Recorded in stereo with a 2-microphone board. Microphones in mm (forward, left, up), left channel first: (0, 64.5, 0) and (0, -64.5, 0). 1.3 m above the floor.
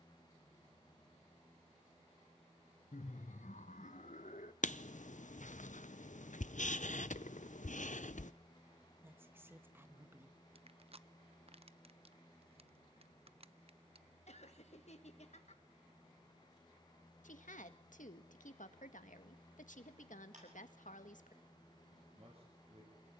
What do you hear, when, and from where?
2.9 s laughter: 70° left (ahead or behind), 0.6 m; by 4.5 s 75° left (ahead or behind), 1.6 m
4.6 s writing: 75° left (ahead or behind), 0.7 m
9.0 s a woman speaking: 20° right (ahead or behind), 2 m
10.6 s crushing: 50° right (ahead or behind), 0.7 m
14.3 s laughter: 60° left (ahead or behind), 1.6 m
17.2 s a woman speaking: 80° left, 1.8 m
20.3 s a clap: 65° right (ahead or behind), 9.5 m
21.9 s a man speaking: 50° right (ahead or behind), 8.5 m